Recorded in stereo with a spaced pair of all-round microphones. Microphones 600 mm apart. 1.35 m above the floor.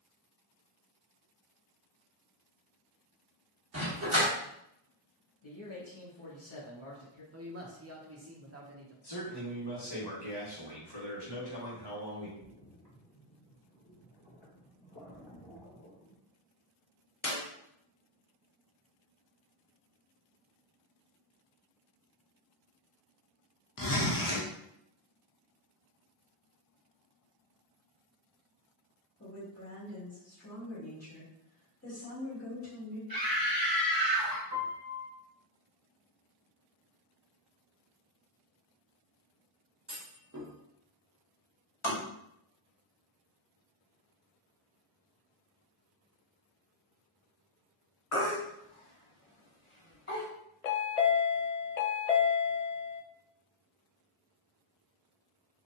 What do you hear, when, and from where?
3.7 s a dog barking: 25° right (ahead or behind), 1.0 m
5.4 s a man speaking: 50° left (ahead or behind), 1.7 m
7.3 s a man speaking: 25° right (ahead or behind), 0.7 m
9.0 s a man speaking: 40° left (ahead or behind), 1.1 m
12.4 s a splash: 45° left (ahead or behind), 1.0 m
17.2 s a clap: 35° left (ahead or behind), 0.9 m
23.8 s a zipper: 35° left (ahead or behind), 0.7 m
29.2 s a woman speaking: 25° left (ahead or behind), 1.7 m
33.1 s a scream: 35° left (ahead or behind), 1.0 m
34.5 s a piano: 25° right (ahead or behind), 1.0 m
39.9 s a clunk: 30° right (ahead or behind), 0.9 m
41.8 s tapping: 60° left (ahead or behind), 1.1 m
48.1 s a baby crying: 55° left (ahead or behind), 1.3 m
50.6 s a chime: 85° left, 0.6 m